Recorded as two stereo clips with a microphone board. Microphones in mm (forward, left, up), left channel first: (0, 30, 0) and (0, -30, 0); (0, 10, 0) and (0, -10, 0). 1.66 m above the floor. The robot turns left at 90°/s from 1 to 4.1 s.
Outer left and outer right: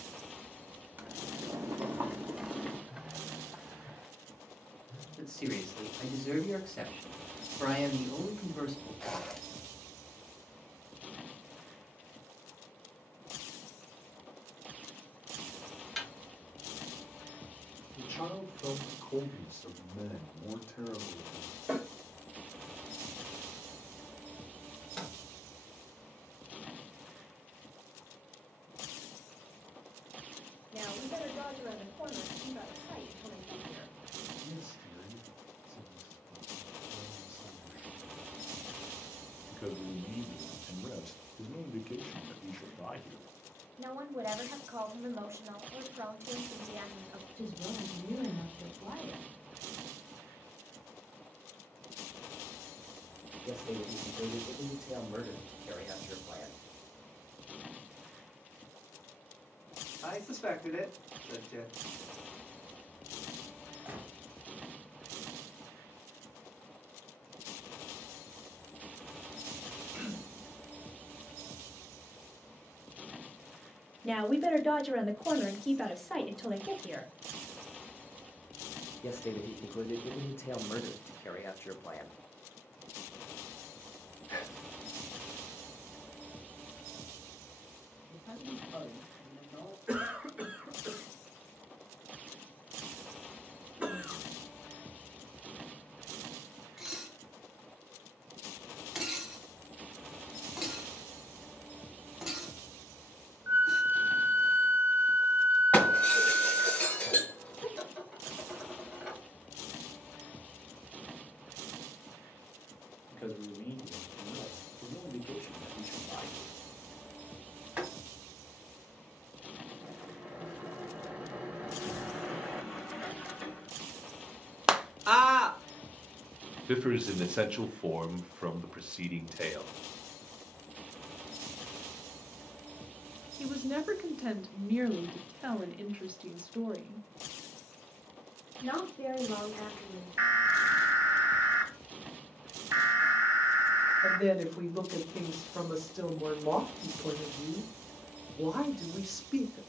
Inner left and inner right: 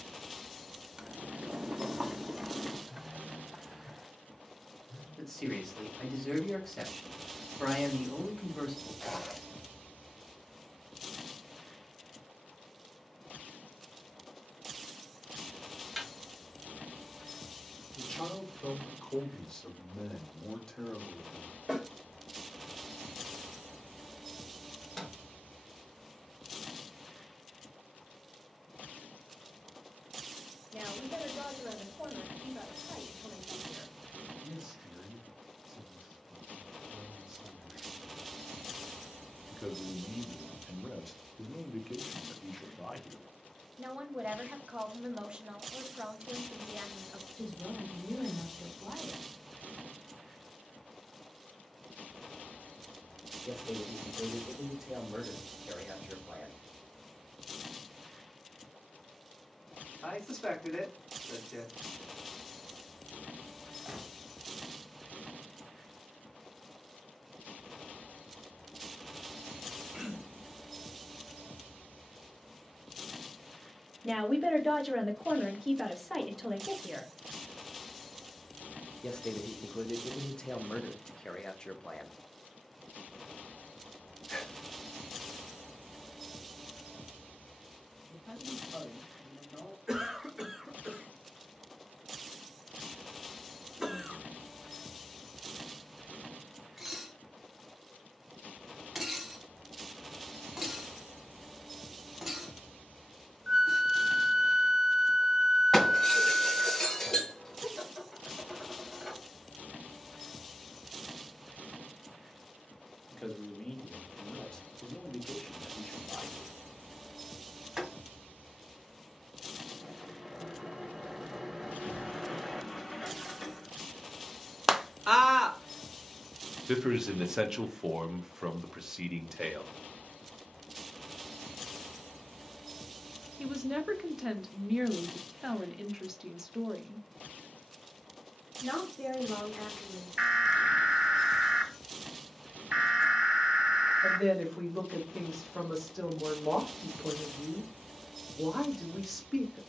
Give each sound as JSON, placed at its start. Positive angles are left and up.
{"t": 1.0, "sound": "boiling", "azimuth_deg": -35, "distance_m": 0.8}
{"t": 2.9, "sound": "a phone buzzing", "azimuth_deg": -80, "distance_m": 2.0}
{"t": 5.2, "sound": "a man speaking", "side_deg": 10, "distance_m": 1.7}
{"t": 9.0, "sound": "a zipper", "side_deg": 10, "distance_m": 0.5}
{"t": 16.0, "sound": "a snare drum", "side_deg": 10, "distance_m": 1.2}
{"t": 17.9, "sound": "a man speaking", "side_deg": 40, "distance_m": 1.8}
{"t": 21.7, "sound": "a snare drum", "side_deg": -15, "distance_m": 2.0}
{"t": 25.0, "sound": "a microwave", "side_deg": 10, "distance_m": 0.9}
{"t": 30.7, "sound": "a woman speaking", "side_deg": -20, "distance_m": 2.5}
{"t": 34.4, "sound": "a man speaking", "side_deg": -35, "distance_m": 2.0}
{"t": 39.5, "sound": "a man speaking", "side_deg": 5, "distance_m": 0.7}
{"t": 43.8, "sound": "a woman speaking", "side_deg": -55, "distance_m": 0.7}
{"t": 47.4, "sound": "a woman speaking", "side_deg": 40, "distance_m": 2.5}
{"t": 53.5, "sound": "a man speaking", "side_deg": -10, "distance_m": 2.5}
{"t": 60.0, "sound": "a man speaking", "side_deg": 30, "distance_m": 1.8}
{"t": 63.9, "sound": "a gunshot", "side_deg": -30, "distance_m": 0.9}
{"t": 69.9, "sound": "throat clearing", "side_deg": -15, "distance_m": 1.4}
{"t": 74.0, "sound": "a woman speaking", "side_deg": 0, "distance_m": 0.9}
{"t": 79.0, "sound": "a man speaking", "side_deg": 45, "distance_m": 0.7}
{"t": 84.3, "sound": "whispering", "side_deg": 80, "distance_m": 0.8}
{"t": 88.1, "sound": "a man speaking", "side_deg": 40, "distance_m": 2.0}
{"t": 89.9, "sound": "a cough", "side_deg": -25, "distance_m": 2.5}
{"t": 96.8, "sound": "dishes clattering", "side_deg": -10, "distance_m": 1.0}
{"t": 103.5, "sound": "a flute", "side_deg": -45, "distance_m": 0.8}
{"t": 105.7, "sound": "breaking glass", "side_deg": 30, "distance_m": 1.9}
{"t": 107.8, "sound": "dishes clattering", "side_deg": 0, "distance_m": 2.5}
{"t": 113.1, "sound": "a man speaking", "side_deg": 45, "distance_m": 1.0}
{"t": 117.8, "sound": "boiling", "side_deg": -30, "distance_m": 2.5}
{"t": 121.6, "sound": "a sliding door", "side_deg": -5, "distance_m": 2.0}
{"t": 124.7, "sound": "a scream", "side_deg": -15, "distance_m": 0.6}
{"t": 126.7, "sound": "a man speaking", "side_deg": -20, "distance_m": 0.6}
{"t": 133.4, "sound": "a woman speaking", "side_deg": -20, "distance_m": 0.7}
{"t": 138.6, "sound": "a woman speaking", "side_deg": 45, "distance_m": 1.6}
{"t": 140.2, "sound": "an alarm", "side_deg": -60, "distance_m": 1.7}
{"t": 144.0, "sound": "a woman speaking", "side_deg": 0, "distance_m": 1.0}